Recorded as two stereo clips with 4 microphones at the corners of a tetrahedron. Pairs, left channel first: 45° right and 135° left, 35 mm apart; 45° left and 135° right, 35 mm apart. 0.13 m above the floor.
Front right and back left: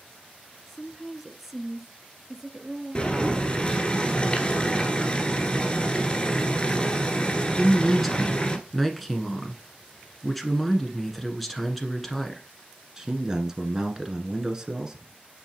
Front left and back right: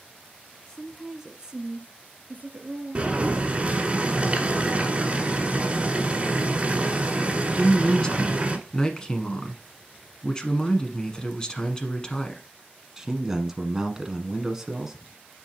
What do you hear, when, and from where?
0.7 s a woman speaking: 35° left, 1.0 m; by 4.0 s 150° right, 3 m
3.0 s boiling: 95° right, 1.3 m
7.6 s a man speaking: 35° left, 1.1 m
13.0 s a man speaking: 165° left, 1.2 m